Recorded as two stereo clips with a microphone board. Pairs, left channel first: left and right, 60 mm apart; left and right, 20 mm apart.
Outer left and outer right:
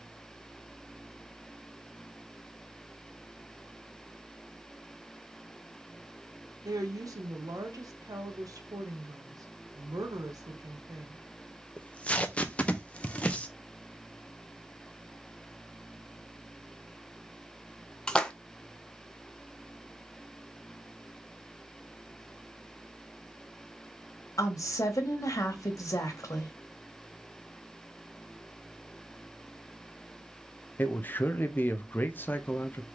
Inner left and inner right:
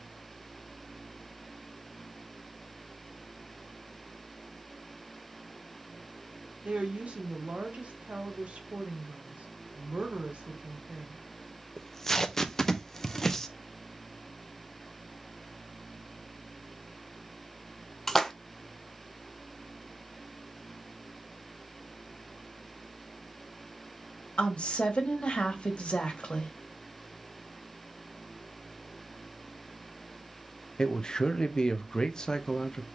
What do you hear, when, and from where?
6.7 s a woman speaking: 80° right, 1.2 m
11.8 s tape being pulled: 20° left (ahead or behind), 0.6 m
18.1 s a splash: 15° left (ahead or behind), 0.6 m
24.4 s a woman speaking: 65° left (ahead or behind), 1.4 m
30.8 s a man speaking: 30° left (ahead or behind), 0.7 m